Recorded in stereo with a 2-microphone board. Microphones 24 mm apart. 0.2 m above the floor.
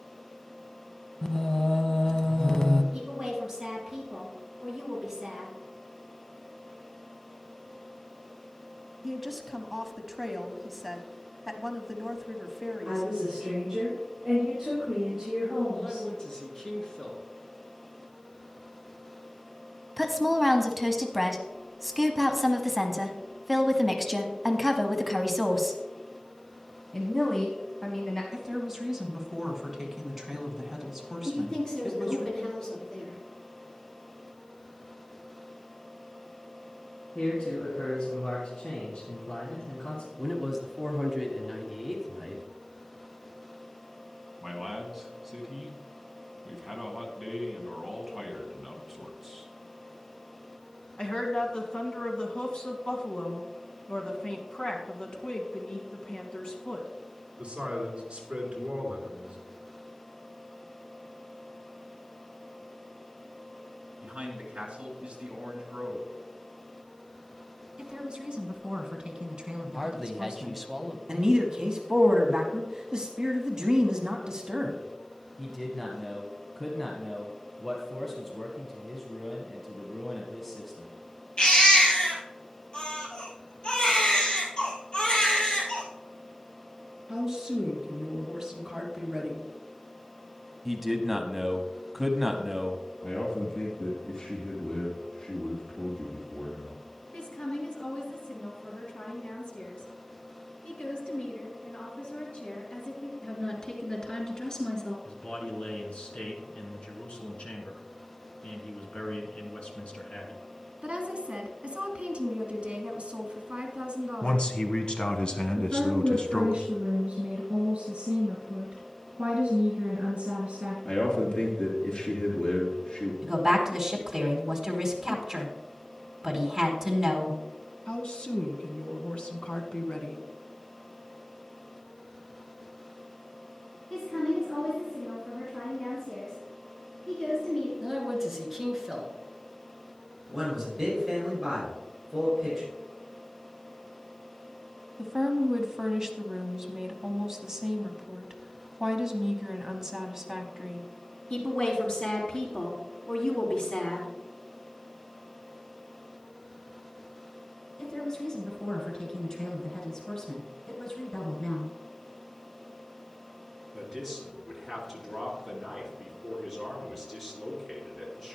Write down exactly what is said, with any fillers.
Keep away from sad people, or you will be sad. He had just come off the trail, he said, at one of the North River ferries. I was a stranger, and you took me into your homes. I went to see King Philip. Put small rounds of toasted bread, scoop out some of the centre, fill with the mixture, and cover with a curry sauce. And Millie, I mean, and if there was reason before for taking the trail of the Headless Horseman. He thinks there's an open house up there. Here too occurs a marked change in climate and consequence. When it was the four hundred ninety-eighth night. My lads, said he, we've had a hot day and are all tired and out of sorts. I heard not the thunder of the hoofs of buffalo, nor the faint crack of the twig beneath the panther's foot. The silence spread to all animals. Behind the castle is the orange grove. If there was reason before for taking the trail of hardly had you swallowed. And in either case, forward or backward, the spirit of the dream is not disturbed. He did not know, could not know, what force was working to his ruin and to the ruin of his system. How soon can your horse and cart be ready? He did not know, could not know. I often think that if she had lived, she would have told you before now. His coming is always a signal for her trotting downstairs. He goes to meet her and offers her a chair as if he have not taken the time to dress myself. His body lay in state in the Jerusalem chamber, and he was buried in Westminster Abbey. But as I said, I saw a painting the other day that was sold for five thousand dollars. Once he reached out his hand as though to stroke. She rooms made almost the same report, quite as meager and unsatisfactory. I often think that if she had lived, she would... To go back to the ship clearing was to risk capture, but he had to know. How soon can your horse and cart be ready? His coming is always a signal for her trotting downstairs. He goes to meet... Then I went to see King Philip. One was a big family Bible, full of pictures. The firm who had furnished the rooms made almost the same report, quite as meager and unsatisfactory. Keep away from sad people, or you will be sad. If there was reason before for taking the trail of the Headless Horseman, it was redoubled now. Odysseus would have to drop the knife before his arm was dislocated at the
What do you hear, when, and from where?
1.2 s singing: 30° left (ahead or behind), 0.8 m
2.9 s a woman speaking: 10° right (ahead or behind), 4.5 m
9.0 s a woman speaking: 5° right (ahead or behind), 1.1 m
12.8 s a woman speaking: 10° right (ahead or behind), 5 m
15.7 s a man speaking: 30° left (ahead or behind), 3 m
20.0 s a woman speaking: 5° right (ahead or behind), 1.0 m
26.9 s a woman speaking: 15° left (ahead or behind), 1.4 m
28.3 s a woman speaking: 5° right (ahead or behind), 2 m
31.2 s a woman speaking: 30° left (ahead or behind), 4 m
37.1 s a man speaking: 55° left (ahead or behind), 2.5 m
40.2 s a man speaking: centre (ahead or behind), 1.3 m
44.4 s a man speaking: 5° right (ahead or behind), 1.9 m
51.0 s a woman speaking: 45° left (ahead or behind), 1.8 m
57.4 s a man speaking: 40° right (ahead or behind), 3 m
64.0 s a man speaking: 50° right (ahead or behind), 2.5 m
67.8 s a woman speaking: 40° right (ahead or behind), 1.7 m
69.7 s a man speaking: centre (ahead or behind), 1.0 m
71.1 s a man speaking: 30° right (ahead or behind), 1.2 m
75.4 s a man speaking: 5° left (ahead or behind), 1.3 m
81.4 s a baby crying: 40° left (ahead or behind), 2.5 m
87.1 s a woman speaking: 15° right (ahead or behind), 3.5 m
90.7 s a man speaking: 5° right (ahead or behind), 1.1 m
93.0 s a man speaking: 35° left (ahead or behind), 2 m
97.1 s a woman speaking: 70° left (ahead or behind), 3.5 m
103.2 s a woman speaking: 30° left (ahead or behind), 3.5 m
105.0 s a man speaking: 55° left (ahead or behind), 2 m
110.8 s a woman speaking: 50° right (ahead or behind), 2.5 m
114.2 s a man speaking: 40° left (ahead or behind), 1.3 m
115.6 s a woman speaking: 60° right (ahead or behind), 2.5 m
120.8 s a man speaking: 60° left (ahead or behind), 3.5 m
123.2 s a woman speaking: 10° right (ahead or behind), 1.6 m
127.9 s a woman speaking: 50° left (ahead or behind), 1.5 m
133.9 s a woman speaking: 20° left (ahead or behind), 3 m
137.8 s a man speaking: 5° right (ahead or behind), 2.5 m
140.3 s a man speaking: 5° left (ahead or behind), 5 m
145.0 s a woman speaking: 20° right (ahead or behind), 1.1 m
151.3 s a woman speaking: 55° left (ahead or behind), 4 m
157.8 s a woman speaking: 25° left (ahead or behind), 2.5 m
163.7 s a man speaking: centre (ahead or behind), 3.5 m